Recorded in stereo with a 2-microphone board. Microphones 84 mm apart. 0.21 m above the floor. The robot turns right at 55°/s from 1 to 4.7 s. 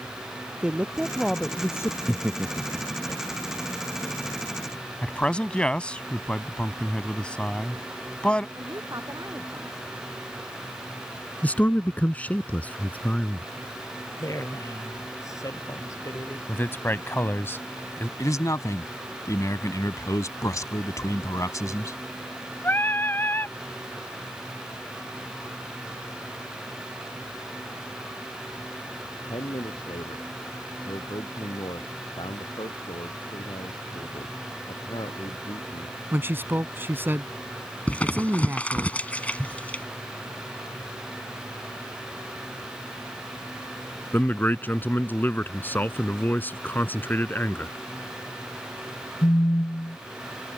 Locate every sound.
0.6 s a woman speaking: 15° right; by 2.0 s 40° left
2.1 s laughter: centre (ahead or behind); by 4.2 s 60° right (ahead or behind)
5.0 s a man speaking: 15° left (ahead or behind)
8.6 s a woman speaking: 40° right (ahead or behind)
11.4 s a man speaking: 20° left (ahead or behind)
14.2 s a man speaking: 40° left (ahead or behind)
16.5 s a man speaking: 25° left (ahead or behind)
18.2 s a man speaking: 40° left (ahead or behind)
22.6 s singing: 25° left (ahead or behind)
29.3 s a man speaking: 70° left (ahead or behind)
36.1 s a man speaking: 25° right (ahead or behind)
37.9 s crumpling: 15° left (ahead or behind)
44.1 s a man speaking: 25° left (ahead or behind)
49.2 s a phone buzzing: 65° left (ahead or behind)